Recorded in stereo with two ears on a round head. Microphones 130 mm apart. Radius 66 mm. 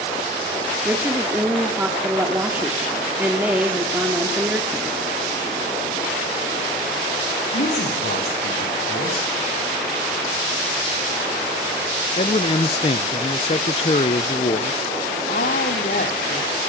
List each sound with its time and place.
0.8 s a woman speaking: 10° right (ahead or behind), 2.5 m
7.5 s a man speaking: 85° left, 7.5 m
12.2 s a man speaking: 40° left (ahead or behind), 0.6 m
15.3 s a woman speaking: 60° left (ahead or behind), 3.5 m